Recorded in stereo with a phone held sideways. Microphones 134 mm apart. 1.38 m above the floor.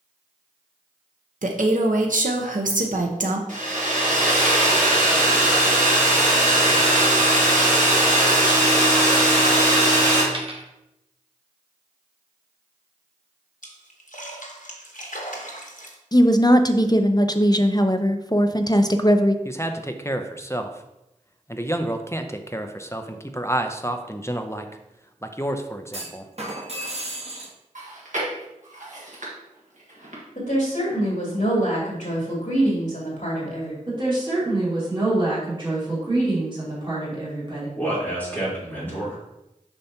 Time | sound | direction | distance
1.4 | a woman speaking | 80° right | 0.8 m
3.5 | a hair dryer | 70° right (ahead or behind) | 1.8 m
10.3 | a dropped coin | 40° right (ahead or behind) | 1.0 m
13.6 | a splash | 75° left (ahead or behind) | 1.0 m
16.1 | a woman speaking | 30° left (ahead or behind) | 0.5 m
19.4 | a man speaking | 20° left (ahead or behind) | 0.5 m
25.9 | a clunk | 55° right (ahead or behind) | 1.2 m
27.8 | chewing | 65° right (ahead or behind) | 1.6 m
30.4 | a woman speaking | 60° left (ahead or behind) | 3 m
33.9 | a woman speaking | 35° right (ahead or behind) | 3 m
37.8 | a man speaking | 15° left (ahead or behind) | 3.5 m